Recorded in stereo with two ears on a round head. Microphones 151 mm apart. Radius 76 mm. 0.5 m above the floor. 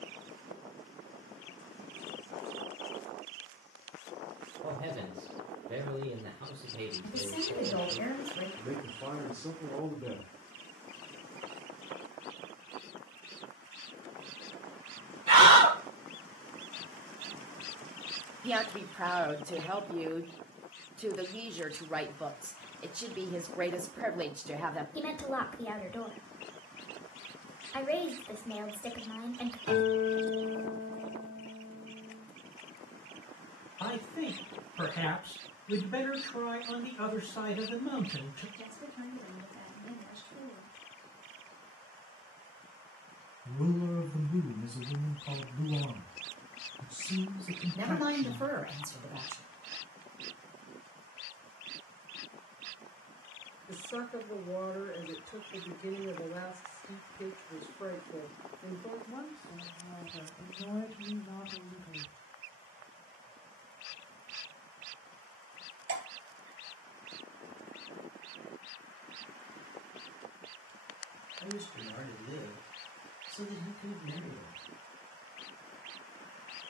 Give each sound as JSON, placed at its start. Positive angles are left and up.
{"t": 4.6, "sound": "a man speaking", "side_deg": -50, "distance_m": 1.3}
{"t": 7.0, "sound": "a woman speaking", "side_deg": 55, "distance_m": 3.0}
{"t": 8.6, "sound": "a man speaking", "side_deg": -10, "distance_m": 1.4}
{"t": 15.3, "sound": "a scream", "side_deg": -30, "distance_m": 2.5}
{"t": 18.4, "sound": "a woman speaking", "side_deg": -5, "distance_m": 0.7}
{"t": 24.9, "sound": "a woman speaking", "side_deg": 10, "distance_m": 1.3}
{"t": 29.7, "sound": "a guitar", "side_deg": -40, "distance_m": 2.5}
{"t": 33.8, "sound": "a man speaking", "side_deg": 15, "distance_m": 3.5}
{"t": 38.5, "sound": "a woman speaking", "side_deg": -20, "distance_m": 3.5}
{"t": 43.5, "sound": "a man speaking", "side_deg": 5, "distance_m": 3.0}
{"t": 47.7, "sound": "a woman speaking", "side_deg": -15, "distance_m": 1.9}
{"t": 53.7, "sound": "a woman speaking", "side_deg": 20, "distance_m": 1.1}
{"t": 59.1, "sound": "a woman speaking", "side_deg": 20, "distance_m": 0.9}
{"t": 65.9, "sound": "dripping", "side_deg": -70, "distance_m": 1.4}
{"t": 71.4, "sound": "a man speaking", "side_deg": 45, "distance_m": 3.5}